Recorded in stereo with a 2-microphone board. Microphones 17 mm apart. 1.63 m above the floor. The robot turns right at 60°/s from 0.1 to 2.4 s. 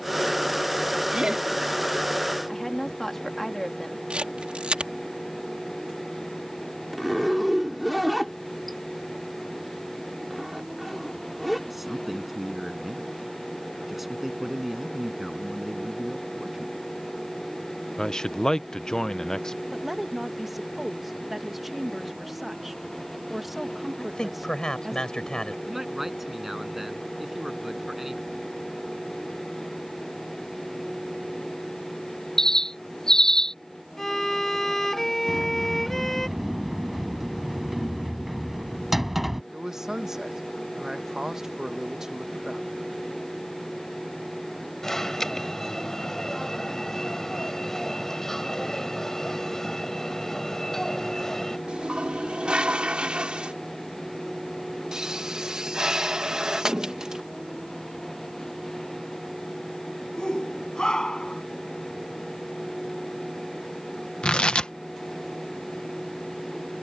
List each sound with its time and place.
1.1 s laughter: 60° right (ahead or behind); by 1.5 s 40° right (ahead or behind)
2.5 s a woman speaking: 20° left (ahead or behind)
4.1 s a camera shutter: 75° right (ahead or behind)
6.9 s a zipper: centre (ahead or behind)
11.7 s a man speaking: 10° right (ahead or behind)
18.0 s a man speaking: 40° left (ahead or behind)
19.7 s a woman speaking: 10° right (ahead or behind)
24.0 s a man speaking: 45° left (ahead or behind)
25.7 s a man speaking: 10° right (ahead or behind)
32.4 s a bird: 35° left (ahead or behind)
34.0 s a violin: 20° left (ahead or behind)
35.3 s a sliding door: 10° right (ahead or behind)
39.5 s a man speaking: 25° right (ahead or behind)
44.8 s an alarm: 20° left (ahead or behind)
51.7 s a toilet flushing: 65° right (ahead or behind)
54.9 s a pop: 35° right (ahead or behind)
60.2 s a shout: 45° left (ahead or behind)
64.2 s tearing paper: 70° left (ahead or behind)